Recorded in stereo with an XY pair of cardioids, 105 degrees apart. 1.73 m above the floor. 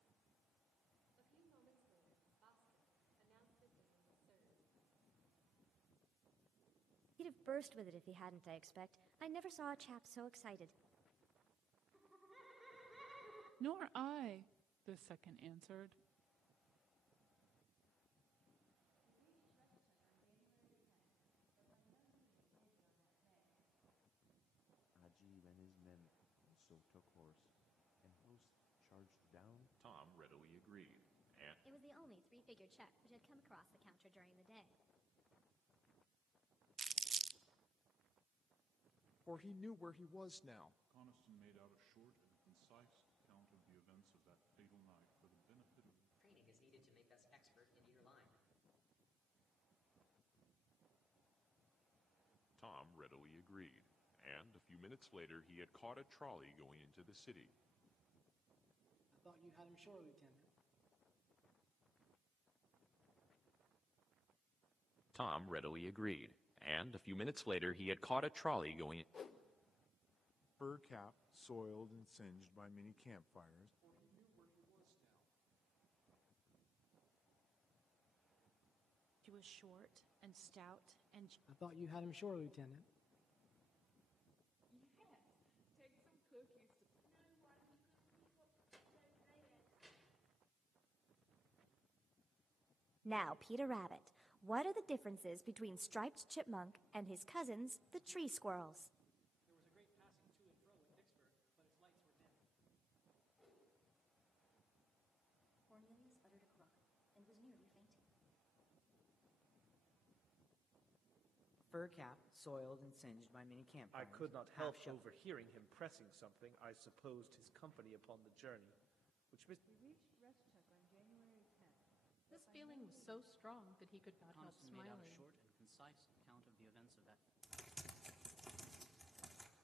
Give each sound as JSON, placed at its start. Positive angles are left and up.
{"t": 1.2, "sound": "a woman speaking", "azimuth_deg": -55, "distance_m": 7.0}
{"t": 7.2, "sound": "a woman speaking", "azimuth_deg": -50, "distance_m": 0.8}
{"t": 11.9, "sound": "laughter", "azimuth_deg": 0, "distance_m": 5.5}
{"t": 13.6, "sound": "a woman speaking", "azimuth_deg": -60, "distance_m": 0.5}
{"t": 19.1, "sound": "a woman speaking", "azimuth_deg": -45, "distance_m": 9.0}
{"t": 24.9, "sound": "a man speaking", "azimuth_deg": 55, "distance_m": 1.1}
{"t": 29.8, "sound": "a man speaking", "azimuth_deg": -45, "distance_m": 2.0}
{"t": 31.6, "sound": "a woman speaking", "azimuth_deg": 5, "distance_m": 2.0}
{"t": 36.8, "sound": "crumpling", "azimuth_deg": -35, "distance_m": 0.5}
{"t": 39.3, "sound": "a woman speaking", "azimuth_deg": 25, "distance_m": 0.7}
{"t": 40.9, "sound": "a man speaking", "azimuth_deg": -70, "distance_m": 2.0}
{"t": 46.2, "sound": "a man speaking", "azimuth_deg": 45, "distance_m": 6.5}
{"t": 52.6, "sound": "a man speaking", "azimuth_deg": 25, "distance_m": 0.8}
{"t": 59.1, "sound": "a man speaking", "azimuth_deg": -20, "distance_m": 3.5}
{"t": 65.2, "sound": "a man speaking", "azimuth_deg": 10, "distance_m": 0.5}
{"t": 69.1, "sound": "a whoosh", "azimuth_deg": 50, "distance_m": 1.5}
{"t": 70.6, "sound": "a man speaking", "azimuth_deg": 35, "distance_m": 0.6}
{"t": 73.8, "sound": "a woman speaking", "azimuth_deg": -65, "distance_m": 5.5}
{"t": 79.2, "sound": "a woman speaking", "azimuth_deg": -50, "distance_m": 0.9}
{"t": 81.5, "sound": "a man speaking", "azimuth_deg": 45, "distance_m": 0.6}
{"t": 84.7, "sound": "a woman speaking", "azimuth_deg": 5, "distance_m": 3.0}
{"t": 87.0, "sound": "a child speaking", "azimuth_deg": -15, "distance_m": 6.0}
{"t": 93.0, "sound": "a woman speaking", "azimuth_deg": -10, "distance_m": 0.7}
{"t": 99.5, "sound": "a man speaking", "azimuth_deg": -30, "distance_m": 5.5}
{"t": 103.4, "sound": "a whoosh", "azimuth_deg": 10, "distance_m": 8.0}
{"t": 105.7, "sound": "a woman speaking", "azimuth_deg": 15, "distance_m": 5.0}
{"t": 111.6, "sound": "a man speaking", "azimuth_deg": 25, "distance_m": 1.6}
{"t": 113.9, "sound": "a man speaking", "azimuth_deg": -55, "distance_m": 1.4}
{"t": 119.7, "sound": "a woman speaking", "azimuth_deg": -40, "distance_m": 2.5}
{"t": 122.3, "sound": "a woman speaking", "azimuth_deg": 20, "distance_m": 2.0}
{"t": 124.3, "sound": "a man speaking", "azimuth_deg": -20, "distance_m": 1.8}
{"t": 127.4, "sound": "typing on a keyboard", "azimuth_deg": -10, "distance_m": 4.0}